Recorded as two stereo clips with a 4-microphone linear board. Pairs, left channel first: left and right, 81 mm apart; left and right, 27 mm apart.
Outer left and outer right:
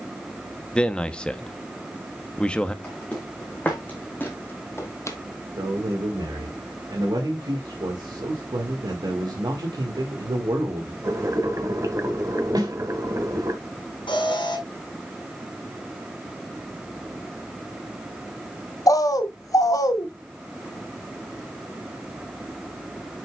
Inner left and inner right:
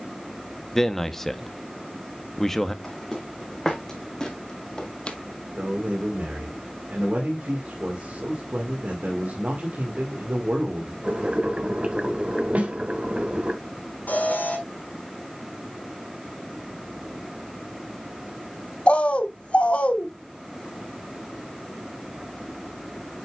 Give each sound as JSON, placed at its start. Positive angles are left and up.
{"t": 0.8, "sound": "a man speaking", "side_deg": 10, "distance_m": 0.8}
{"t": 2.8, "sound": "footsteps", "side_deg": 15, "distance_m": 4.0}
{"t": 5.6, "sound": "a man speaking", "side_deg": -65, "distance_m": 1.8}
{"t": 11.0, "sound": "boiling", "side_deg": -45, "distance_m": 1.9}
{"t": 12.6, "sound": "a snare drum", "side_deg": -55, "distance_m": 2.0}
{"t": 14.1, "sound": "an alarm", "side_deg": 85, "distance_m": 4.5}
{"t": 18.9, "sound": "a bird", "side_deg": 45, "distance_m": 1.1}